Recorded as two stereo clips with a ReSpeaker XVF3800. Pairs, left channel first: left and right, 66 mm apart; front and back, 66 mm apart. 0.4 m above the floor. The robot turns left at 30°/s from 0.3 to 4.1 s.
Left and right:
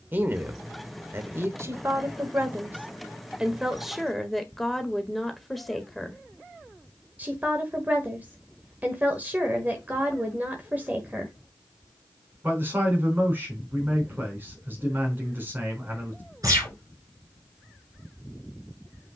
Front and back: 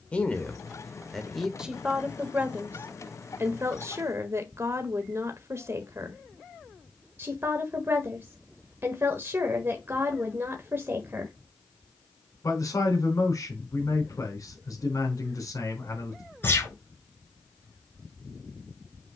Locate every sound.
0.1 s a man speaking: 60° right, 1.3 m; by 1.5 s 95° right, 1.3 m
1.6 s a woman speaking: 105° right, 1.3 m; by 6.2 s straight behind, 1.3 m
7.2 s a woman speaking: 145° right, 1.3 m
12.4 s a man speaking: 30° right, 4 m
16.4 s a gunshot: 60° right, 6 m